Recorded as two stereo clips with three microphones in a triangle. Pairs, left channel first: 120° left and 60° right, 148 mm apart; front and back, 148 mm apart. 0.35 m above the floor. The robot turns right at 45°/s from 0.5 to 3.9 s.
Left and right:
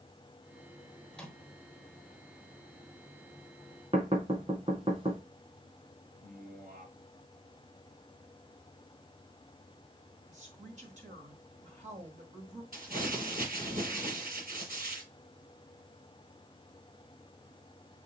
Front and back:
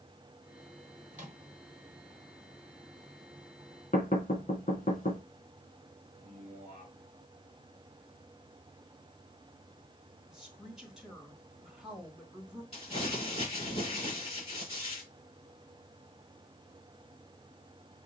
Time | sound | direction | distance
1.1 | a microwave | 160° right | 2 m
3.9 | knocking | 15° right | 3.5 m
6.2 | a man speaking | 45° right | 5 m
10.3 | a woman speaking | 90° right | 3 m
12.7 | crumpling | 45° right | 6 m